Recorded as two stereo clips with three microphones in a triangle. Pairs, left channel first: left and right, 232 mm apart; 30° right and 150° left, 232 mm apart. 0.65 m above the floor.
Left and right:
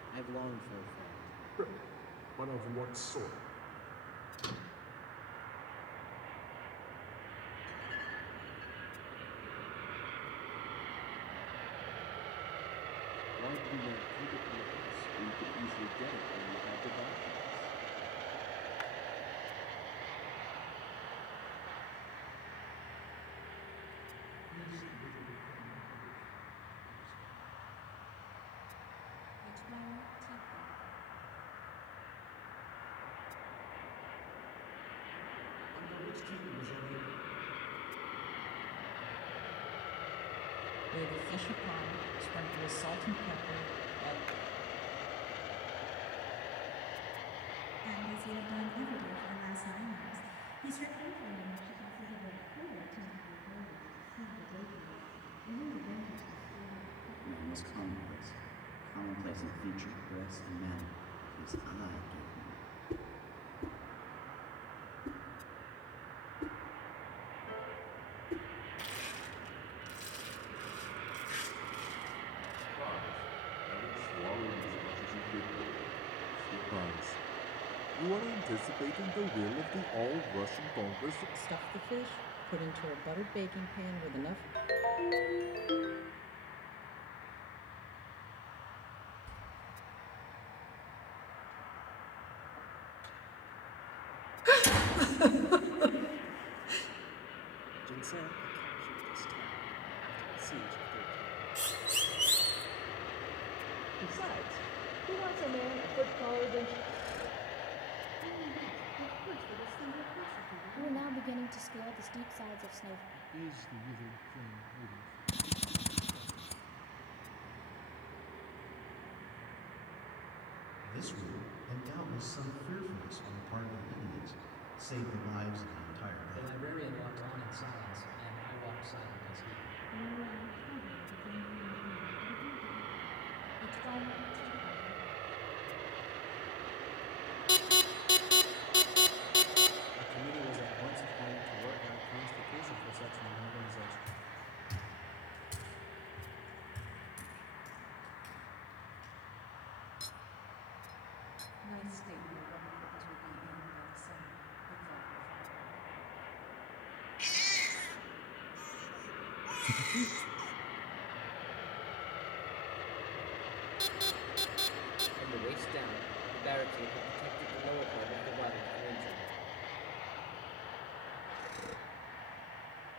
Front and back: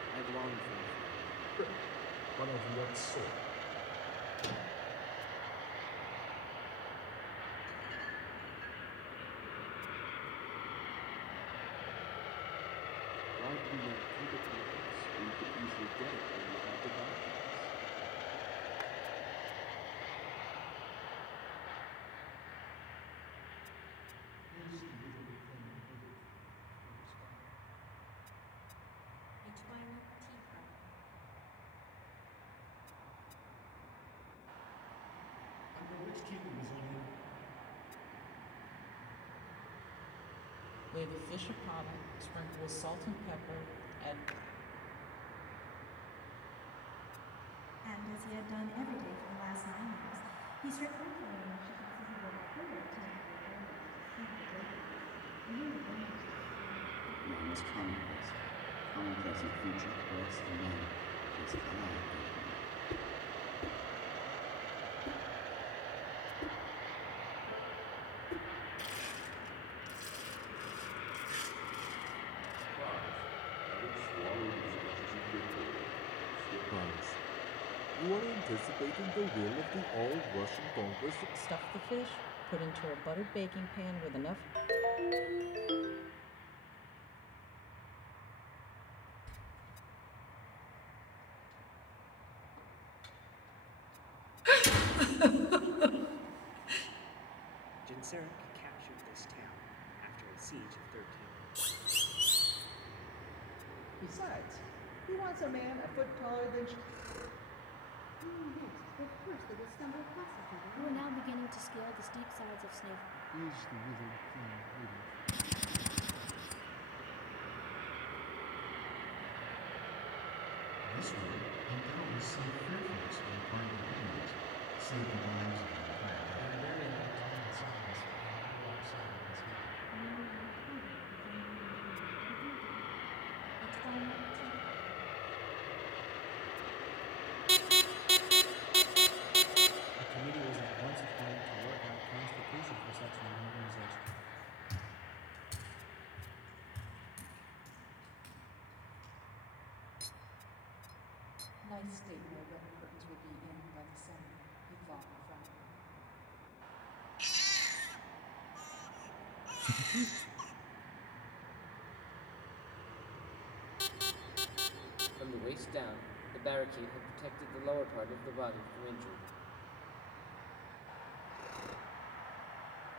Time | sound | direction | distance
0.1 | a man speaking | 55° left | 1.7 m
1.6 | a man speaking | 25° right | 2 m
4.4 | a microwave | 70° right | 1.4 m
7.7 | a clink | 20° left | 9 m
13.4 | a man speaking | 85° left | 1.0 m
18.8 | a clap | 75° left | 1.8 m
24.3 | a man speaking | 45° left | 5.5 m
29.4 | a woman speaking | 15° right | 7.5 m
35.7 | a man speaking | 25° right | 5.5 m
40.9 | a woman speaking | 30° left | 3.5 m
44.3 | a clap | 40° right | 5 m
47.8 | a woman speaking | 45° left | 9.5 m
51.0 | a woman speaking | 45° left | 8 m
57.2 | a man speaking | 35° left | 7 m
61.5 | a whoosh | 20° right | 3.5 m
67.5 | a piano | 50° right | 5 m
68.8 | crushing | 30° left | 3 m
72.8 | a man speaking | 15° left | 7.5 m
76.7 | a man speaking | 25° right | 0.8 m
81.3 | a woman speaking | 70° right | 0.8 m
84.5 | a ringtone | 110° left | 0.6 m
89.3 | a door slam | 10° left | 3.5 m
94.5 | a giggle | 15° left | 3 m
97.9 | a man speaking | 105° left | 1.1 m
101.5 | a siren | 35° right | 3 m
104.0 | a woman speaking | 5° left | 2 m
106.8 | breathing | 70° left | 1.7 m
108.2 | a woman speaking | 60° right | 2.5 m
110.8 | a woman speaking | 15° right | 1.1 m
113.1 | a man speaking | 95° right | 0.9 m
115.3 | a drill | 25° left | 0.6 m
120.8 | a man speaking | 30° right | 6 m
126.3 | a man speaking | 20° right | 9 m
129.9 | a woman speaking | 25° left | 7 m
133.6 | a woman speaking | 25° left | 3.5 m
137.5 | an alarm | 95° left | 2 m
140.0 | a man speaking | 10° left | 2 m
144.1 | footsteps | 40° right | 3.5 m
150.0 | a clink | 105° left | 0.7 m
151.6 | a woman speaking | 35° left | 5 m
157.2 | a baby crying | 145° left | 1.2 m
159.7 | breathing | 145° left | 0.6 m
163.8 | an alarm | 15° right | 1.2 m
165.2 | a man speaking | 40° left | 2.5 m
171.3 | breathing | 55° left | 0.8 m